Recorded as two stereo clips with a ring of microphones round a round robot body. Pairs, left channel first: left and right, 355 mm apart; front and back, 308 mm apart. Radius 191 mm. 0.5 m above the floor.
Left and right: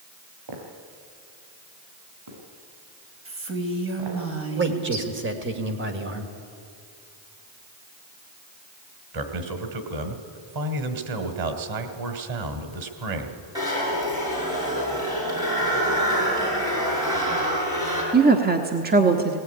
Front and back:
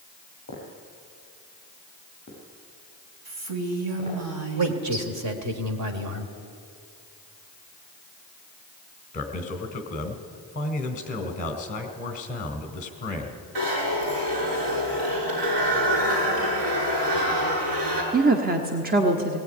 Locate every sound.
0.5 s footsteps: 65° right, 6 m; by 4.2 s 75° right, 10 m
3.2 s a woman speaking: 145° right, 3.5 m
4.6 s a man speaking: 145° right, 2 m
9.1 s a man speaking: 65° right, 2.5 m
13.6 s a zipper: 170° right, 6.5 m
18.1 s a woman speaking: 140° right, 1.3 m